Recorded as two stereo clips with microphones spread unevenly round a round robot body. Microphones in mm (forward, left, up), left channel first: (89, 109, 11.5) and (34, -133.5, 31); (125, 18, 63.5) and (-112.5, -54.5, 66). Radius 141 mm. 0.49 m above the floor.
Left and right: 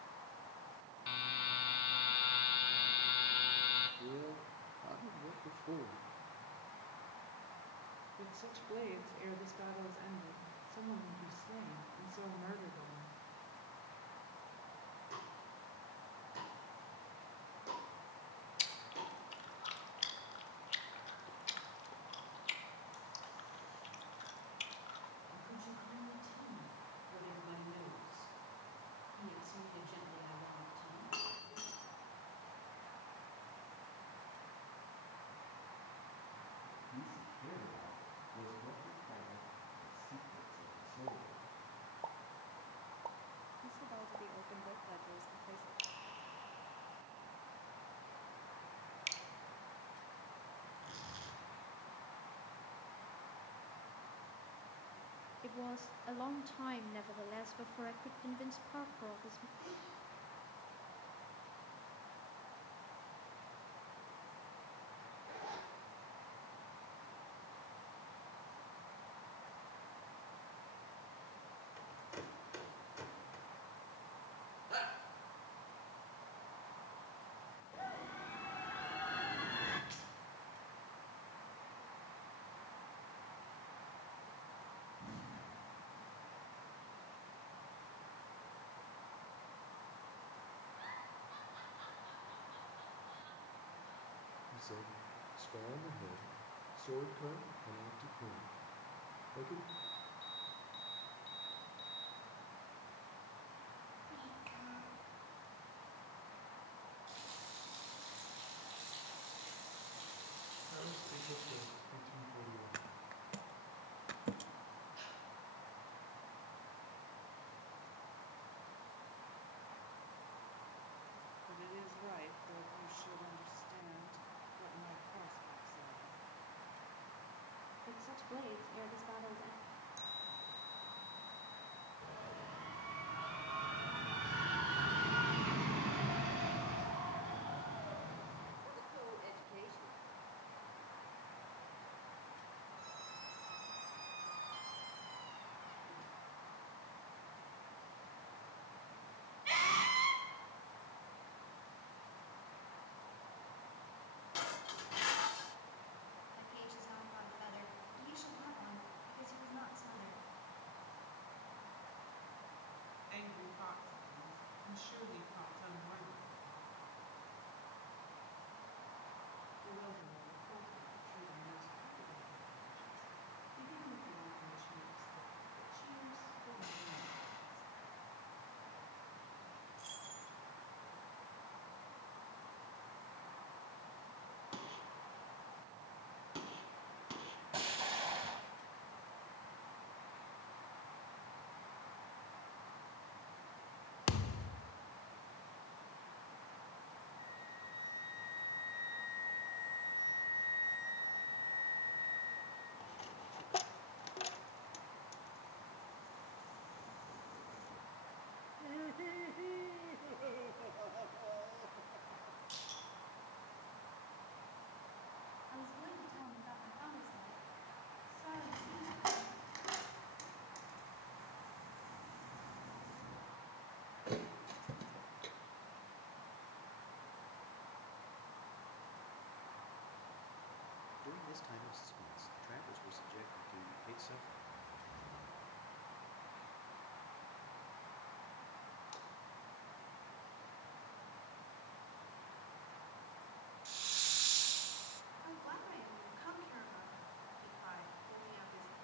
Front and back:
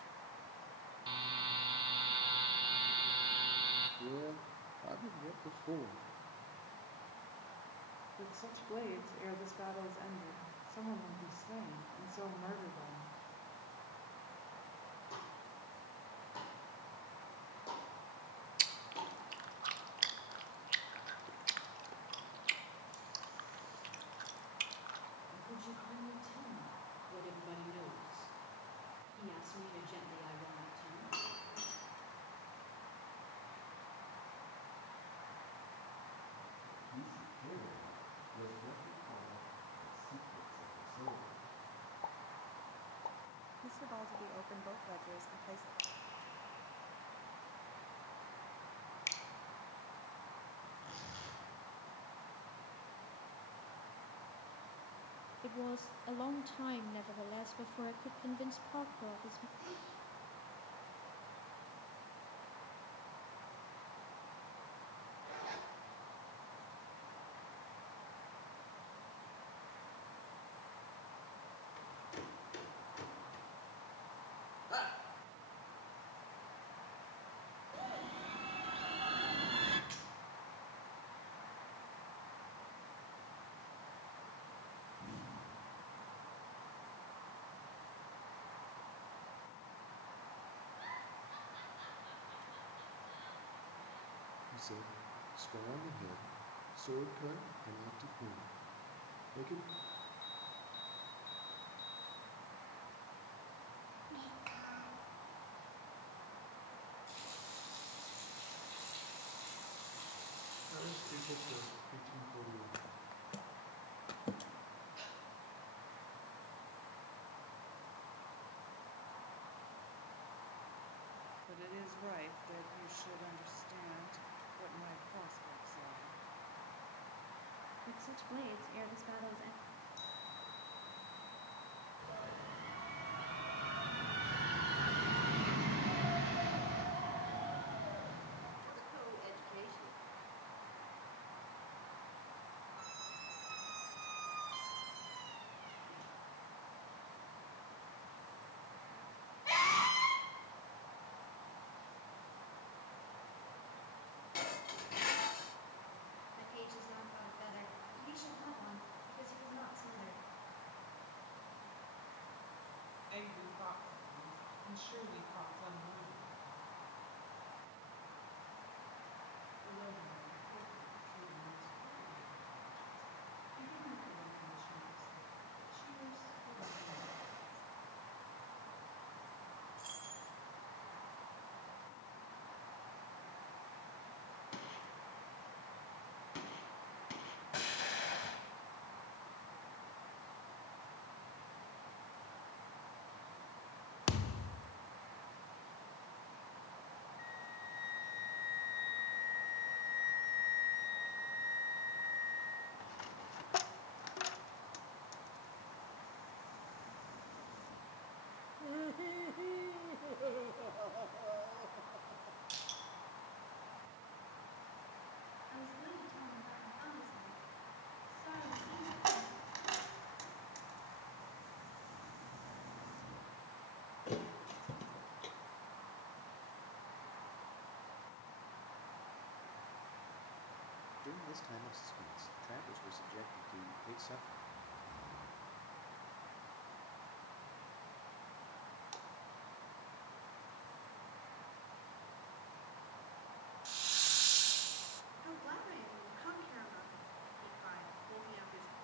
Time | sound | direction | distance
1.1 | a buzzer | 125° left | 0.7 m
4.0 | a man speaking | 110° right | 0.8 m
8.2 | a woman speaking | 60° right | 1.6 m
15.1 | a pop | 55° right | 9.5 m
18.6 | chewing | 140° left | 0.6 m
25.3 | a woman speaking | 75° right | 2 m
31.1 | breaking glass | 45° left | 3.5 m
36.6 | a man speaking | 5° right | 3.5 m
41.1 | a pop | 35° right | 0.7 m
43.6 | a woman speaking | 105° right | 0.7 m
45.8 | dripping | 55° right | 0.8 m
50.7 | tearing paper | 65° right | 3 m
55.4 | a woman speaking | 10° left | 0.7 m
59.6 | a sneeze | 140° right | 5 m
65.2 | a zipper | 155° right | 5 m
71.8 | a rattle | 20° right | 1.7 m
74.7 | a shout | 55° right | 2 m
77.7 | a scream | 145° left | 1.3 m
79.9 | a dropped coin | 160° right | 2.5 m
85.0 | an explosion | 50° right | 8.5 m
90.8 | a giggle | 95° right | 6 m
94.5 | a man speaking | 160° left | 1.1 m
99.7 | an alarm | 35° right | 3 m
104.0 | a child speaking | 175° right | 1.0 m
107.1 | a running tap | 65° right | 5 m
110.7 | a man speaking | 130° right | 1.6 m
112.7 | a thud | 55° right | 0.6 m
115.0 | breathing | 105° right | 5 m
121.5 | a woman speaking | 145° right | 0.8 m
127.9 | a woman speaking | 175° right | 1.2 m
129.6 | a chime | 25° right | 2 m
132.0 | a scream | 115° right | 6 m
138.6 | a woman speaking | 155° right | 1.6 m
142.8 | a squeak | 155° right | 0.7 m
149.4 | a scream | 60° right | 4.5 m
154.3 | dishes clattering | 65° left | 0.7 m
156.4 | a woman speaking | 75° left | 2.5 m
163.1 | a woman speaking | 95° right | 2.5 m
169.6 | a woman speaking | 25° right | 5.5 m
176.6 | an explosion | 120° left | 0.7 m
179.8 | keys jangling | 120° right | 0.9 m
184.5 | a gunshot | 30° right | 1.1 m
187.5 | an explosion | 30° right | 1.1 m
194.1 | a thud | 50° left | 0.5 m
197.2 | a flute | 10° left | 2.5 m
202.8 | a dropped coin | 15° left | 0.5 m
208.6 | laughter | 120° right | 0.7 m
212.5 | crushing | 170° right | 3.5 m
215.5 | a woman speaking | 20° right | 3 m
218.3 | a dropped coin | 135° right | 1.7 m
224.1 | a thud | 45° right | 0.9 m
231.0 | a man speaking | 85° left | 0.9 m
234.5 | a cupboard door | 90° left | 4 m
238.9 | a splash | 135° left | 0.9 m
243.7 | a hiss | 125° right | 0.5 m
245.2 | a woman speaking | 130° right | 1.8 m